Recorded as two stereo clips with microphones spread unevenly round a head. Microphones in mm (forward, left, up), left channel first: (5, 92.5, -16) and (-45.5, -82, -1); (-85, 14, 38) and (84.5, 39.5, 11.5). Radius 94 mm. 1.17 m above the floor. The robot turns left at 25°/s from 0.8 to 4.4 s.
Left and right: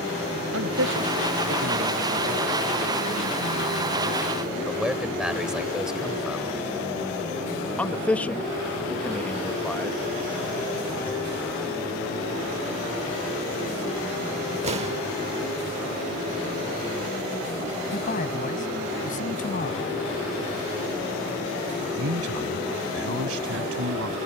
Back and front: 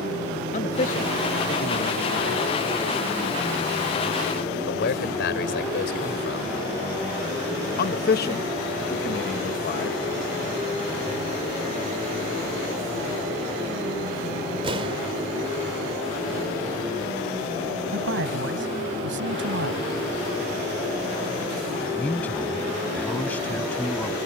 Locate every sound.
0.5 s a man speaking: 120° right; by 2.4 s 160° right
4.7 s a man speaking: 170° left
7.8 s a man speaking: 155° left
14.6 s an explosion: 60° right
17.9 s a man speaking: 20° left
22.0 s a man speaking: 90° right